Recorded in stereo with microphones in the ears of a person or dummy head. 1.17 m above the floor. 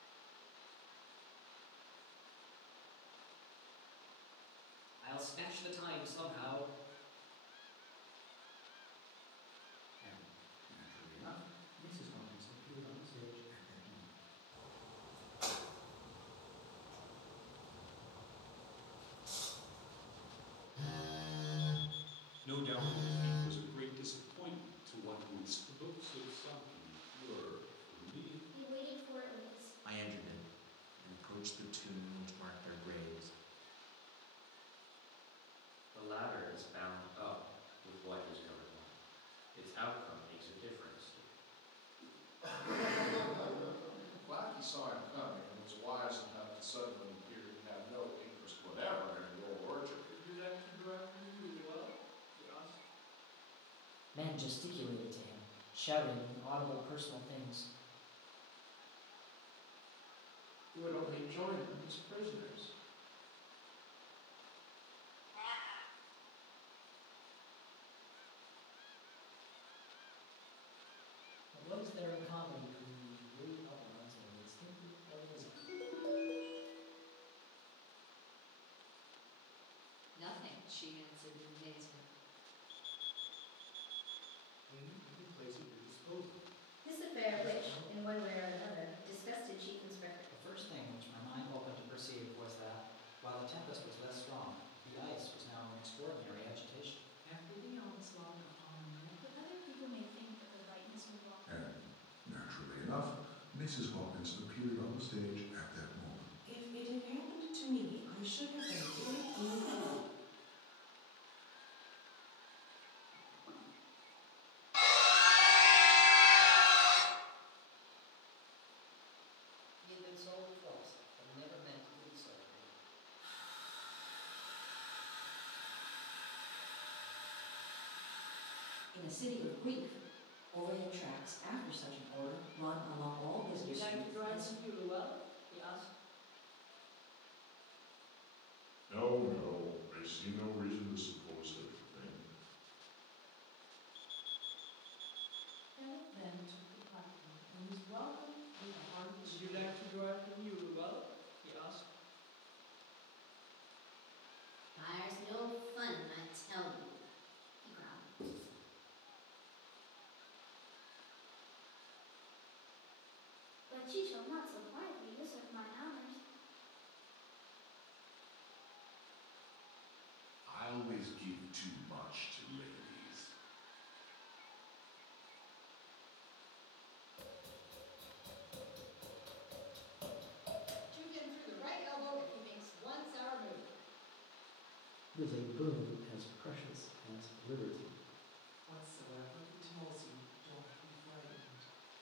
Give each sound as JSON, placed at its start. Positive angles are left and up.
{"t": 5.0, "sound": "a man speaking", "side_deg": -55, "distance_m": 0.9}
{"t": 10.0, "sound": "a man speaking", "side_deg": -5, "distance_m": 1.5}
{"t": 14.5, "sound": "a splash", "side_deg": -5, "distance_m": 1.2}
{"t": 20.8, "sound": "a phone buzzing", "side_deg": -35, "distance_m": 1.9}
{"t": 22.4, "sound": "a man speaking", "side_deg": 55, "distance_m": 0.7}
{"t": 25.7, "sound": "a man speaking", "side_deg": -70, "distance_m": 1.0}
{"t": 28.5, "sound": "a woman speaking", "side_deg": -40, "distance_m": 0.6}
{"t": 29.9, "sound": "a man speaking", "side_deg": -70, "distance_m": 0.6}
{"t": 35.9, "sound": "a man speaking", "side_deg": -20, "distance_m": 1.5}
{"t": 42.0, "sound": "laughter", "side_deg": -35, "distance_m": 1.5}
{"t": 44.3, "sound": "a man speaking", "side_deg": -30, "distance_m": 0.9}
{"t": 50.0, "sound": "a woman speaking", "side_deg": -65, "distance_m": 1.2}
{"t": 54.1, "sound": "a man speaking", "side_deg": 15, "distance_m": 0.8}
{"t": 60.7, "sound": "a woman speaking", "side_deg": -35, "distance_m": 1.6}
{"t": 65.3, "sound": "a cat meowing", "side_deg": 35, "distance_m": 1.4}
{"t": 71.5, "sound": "a man speaking", "side_deg": 45, "distance_m": 1.2}
{"t": 75.6, "sound": "a ringtone", "side_deg": 60, "distance_m": 0.8}
{"t": 80.2, "sound": "a woman speaking", "side_deg": 0, "distance_m": 1.5}
{"t": 84.7, "sound": "a man speaking", "side_deg": -80, "distance_m": 1.1}
{"t": 86.8, "sound": "a woman speaking", "side_deg": -60, "distance_m": 0.7}
{"t": 90.3, "sound": "a man speaking", "side_deg": 0, "distance_m": 0.7}
{"t": 97.2, "sound": "a woman speaking", "side_deg": 45, "distance_m": 0.6}
{"t": 99.2, "sound": "a woman speaking", "side_deg": -50, "distance_m": 1.0}
{"t": 101.5, "sound": "a man speaking", "side_deg": -60, "distance_m": 1.5}
{"t": 106.5, "sound": "a woman speaking", "side_deg": -55, "distance_m": 1.5}
{"t": 108.6, "sound": "a cupboard door", "side_deg": -55, "distance_m": 0.7}
{"t": 113.1, "sound": "footsteps", "side_deg": -20, "distance_m": 1.6}
{"t": 114.7, "sound": "a scream", "side_deg": 65, "distance_m": 0.9}
{"t": 119.8, "sound": "a man speaking", "side_deg": -20, "distance_m": 1.2}
{"t": 123.2, "sound": "crushing", "side_deg": 25, "distance_m": 0.8}
{"t": 128.9, "sound": "a woman speaking", "side_deg": -35, "distance_m": 1.3}
{"t": 133.5, "sound": "a woman speaking", "side_deg": -20, "distance_m": 1.1}
{"t": 138.9, "sound": "a man speaking", "side_deg": -10, "distance_m": 1.8}
{"t": 145.8, "sound": "a woman speaking", "side_deg": -40, "distance_m": 1.0}
{"t": 149.2, "sound": "a woman speaking", "side_deg": -55, "distance_m": 0.6}
{"t": 154.8, "sound": "a woman speaking", "side_deg": -30, "distance_m": 1.3}
{"t": 158.2, "sound": "writing", "side_deg": -50, "distance_m": 1.6}
{"t": 163.7, "sound": "a woman speaking", "side_deg": -15, "distance_m": 1.3}
{"t": 170.5, "sound": "a man speaking", "side_deg": -60, "distance_m": 0.5}
{"t": 177.2, "sound": "tapping", "side_deg": -25, "distance_m": 1.2}
{"t": 180.9, "sound": "a woman speaking", "side_deg": -25, "distance_m": 1.1}
{"t": 185.1, "sound": "a man speaking", "side_deg": 50, "distance_m": 0.5}
{"t": 188.7, "sound": "a woman speaking", "side_deg": -30, "distance_m": 0.7}